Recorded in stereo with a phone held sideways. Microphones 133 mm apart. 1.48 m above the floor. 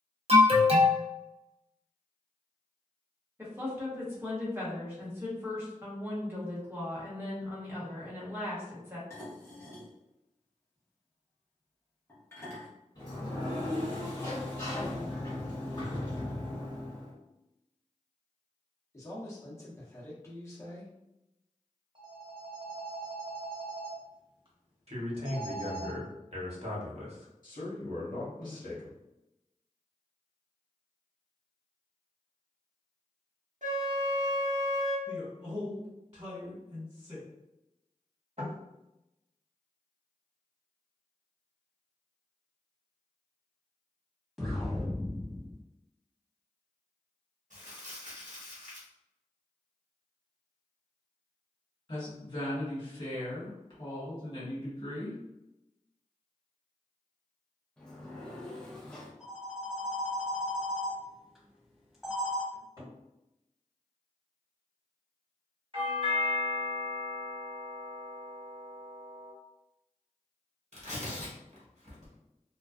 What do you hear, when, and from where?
0.3 s an alarm: 45° right (ahead or behind), 0.6 m
3.4 s a woman speaking: 15° right (ahead or behind), 1.1 m
9.1 s dishes clattering: 20° left (ahead or behind), 0.9 m
12.9 s a sliding door: 30° left (ahead or behind), 1.5 m
18.9 s a man speaking: 20° left (ahead or behind), 0.9 m
21.9 s a phone ringing: 40° right (ahead or behind), 0.8 m
24.9 s a man speaking: 50° right (ahead or behind), 0.9 m
27.4 s a man speaking: 80° left, 0.9 m
33.6 s a flute: 70° right (ahead or behind), 0.7 m
35.1 s a man speaking: 40° right (ahead or behind), 1.4 m
38.4 s knocking: 50° right (ahead or behind), 1.1 m
44.4 s an explosion: centre (ahead or behind), 1.3 m
47.5 s crumpling: 65° right (ahead or behind), 1.0 m
51.9 s a woman speaking: 35° left (ahead or behind), 1.5 m
57.8 s a sliding door: 5° left (ahead or behind), 0.5 m
59.2 s a phone ringing: centre (ahead or behind), 1.4 m
62.5 s a cupboard door: 30° right (ahead or behind), 1.7 m
65.7 s a doorbell: 40° right (ahead or behind), 0.9 m
70.7 s tearing paper: 55° right (ahead or behind), 1.0 m